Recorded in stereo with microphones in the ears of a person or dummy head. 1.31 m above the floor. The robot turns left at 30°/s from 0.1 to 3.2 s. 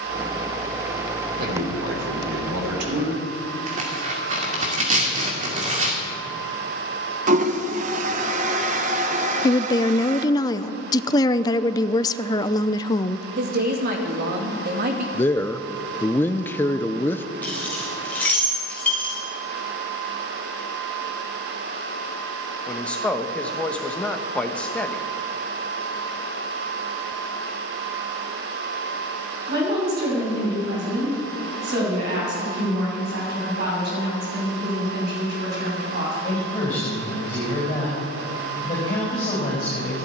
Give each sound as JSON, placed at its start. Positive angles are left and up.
{"t": 1.4, "sound": "a man speaking", "azimuth_deg": -55, "distance_m": 3.5}
{"t": 3.7, "sound": "tearing paper", "side_deg": -35, "distance_m": 2.0}
{"t": 7.3, "sound": "a toilet flushing", "side_deg": -45, "distance_m": 1.1}
{"t": 9.4, "sound": "a woman speaking", "side_deg": 20, "distance_m": 0.5}
{"t": 13.4, "sound": "a woman speaking", "side_deg": -45, "distance_m": 2.0}
{"t": 15.1, "sound": "a man speaking", "side_deg": 10, "distance_m": 0.6}
{"t": 17.4, "sound": "keys jangling", "side_deg": 15, "distance_m": 3.5}
{"t": 22.7, "sound": "a man speaking", "side_deg": 10, "distance_m": 1.1}
{"t": 29.5, "sound": "a woman speaking", "side_deg": -45, "distance_m": 7.0}
{"t": 36.2, "sound": "a woman speaking", "side_deg": 35, "distance_m": 5.0}